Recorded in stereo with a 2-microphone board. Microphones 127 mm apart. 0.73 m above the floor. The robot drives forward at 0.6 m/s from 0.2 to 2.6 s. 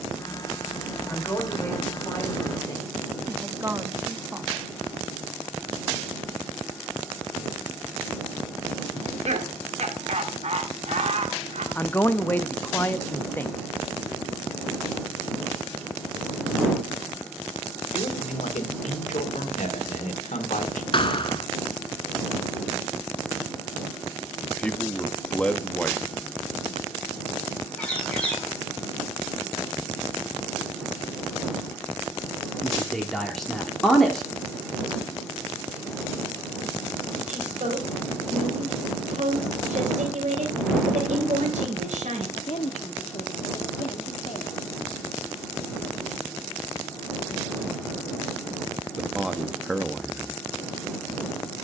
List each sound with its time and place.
1.1 s a man speaking: 20° left (ahead or behind), 3.5 m; by 2.9 s 25° left (ahead or behind), 2.5 m
3.3 s a woman speaking: 20° right (ahead or behind), 0.7 m
8.9 s laughter: 60° right (ahead or behind), 1.6 m
11.8 s a man speaking: 15° left (ahead or behind), 0.6 m
17.9 s a man speaking: 75° left (ahead or behind), 2.0 m
20.9 s a thud: 45° left (ahead or behind), 0.9 m
24.4 s a man speaking: 10° left (ahead or behind), 0.7 m
27.8 s a bird: 10° left (ahead or behind), 5 m
32.6 s a man speaking: 5° left (ahead or behind), 1.8 m
37.3 s a woman speaking: 75° right (ahead or behind), 3 m
42.4 s a woman speaking: 60° left (ahead or behind), 1.1 m
49.0 s a man speaking: 5° right (ahead or behind), 0.6 m